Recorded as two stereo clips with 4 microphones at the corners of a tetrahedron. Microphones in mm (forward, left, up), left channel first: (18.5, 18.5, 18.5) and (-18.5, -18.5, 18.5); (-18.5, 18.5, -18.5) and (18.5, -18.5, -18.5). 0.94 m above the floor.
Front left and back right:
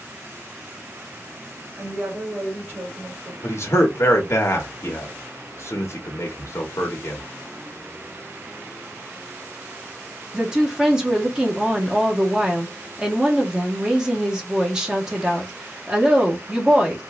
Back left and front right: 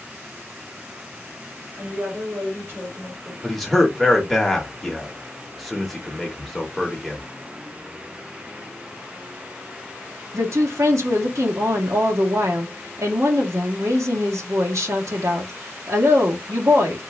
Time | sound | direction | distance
1.8 | a woman speaking | 90° right | 2.5 m
3.4 | a man speaking | 45° left | 1.2 m
10.3 | a woman speaking | 60° right | 1.4 m